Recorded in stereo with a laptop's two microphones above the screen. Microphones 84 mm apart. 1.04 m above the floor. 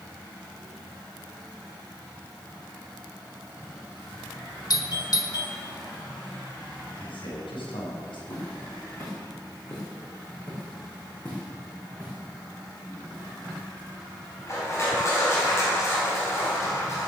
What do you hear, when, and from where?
4.7 s a doorbell: 50° left (ahead or behind), 1.4 m
7.0 s a man speaking: 85° left, 6 m
8.3 s footsteps: 45° left (ahead or behind), 6.5 m; by 12.1 s 10° left (ahead or behind), 5 m
14.5 s crushing: 35° left (ahead or behind), 5 m